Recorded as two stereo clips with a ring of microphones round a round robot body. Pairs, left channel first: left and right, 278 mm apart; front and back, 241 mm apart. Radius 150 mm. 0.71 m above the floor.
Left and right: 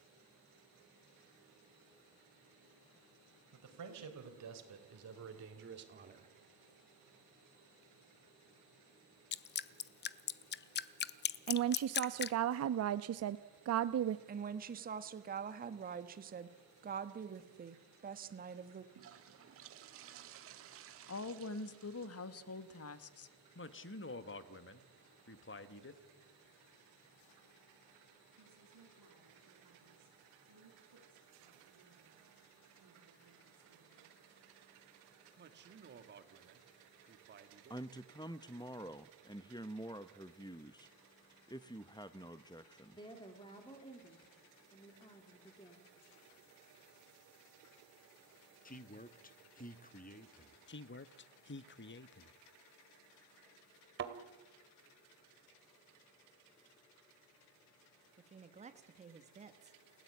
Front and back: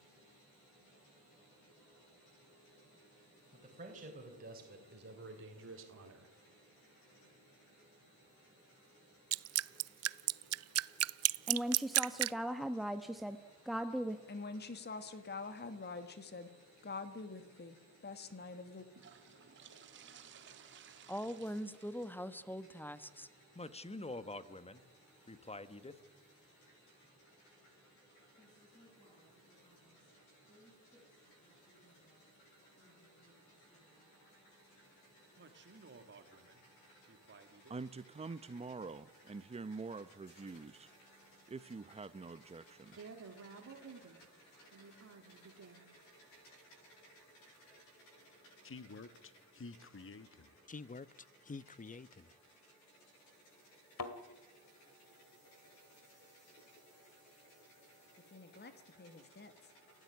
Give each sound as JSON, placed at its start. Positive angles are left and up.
{"t": 3.5, "sound": "a man speaking", "azimuth_deg": -115, "distance_m": 4.5}
{"t": 9.3, "sound": "dripping", "azimuth_deg": 145, "distance_m": 0.5}
{"t": 11.5, "sound": "a woman speaking", "azimuth_deg": -90, "distance_m": 0.7}
{"t": 14.3, "sound": "a woman speaking", "azimuth_deg": -35, "distance_m": 1.3}
{"t": 18.9, "sound": "a toilet flushing", "azimuth_deg": -135, "distance_m": 1.3}
{"t": 21.1, "sound": "a woman speaking", "azimuth_deg": 80, "distance_m": 1.2}
{"t": 23.6, "sound": "a man speaking", "azimuth_deg": 60, "distance_m": 1.2}
{"t": 28.4, "sound": "a woman speaking", "azimuth_deg": -75, "distance_m": 8.0}
{"t": 35.4, "sound": "a man speaking", "azimuth_deg": -140, "distance_m": 1.9}
{"t": 37.7, "sound": "a man speaking", "azimuth_deg": 150, "distance_m": 0.6}
{"t": 42.9, "sound": "a woman speaking", "azimuth_deg": 165, "distance_m": 2.0}
{"t": 48.6, "sound": "a man speaking", "azimuth_deg": 30, "distance_m": 1.1}
{"t": 50.7, "sound": "a man speaking", "azimuth_deg": 50, "distance_m": 0.6}
{"t": 54.0, "sound": "a thud", "azimuth_deg": -35, "distance_m": 1.7}
{"t": 58.2, "sound": "a woman speaking", "azimuth_deg": -30, "distance_m": 1.4}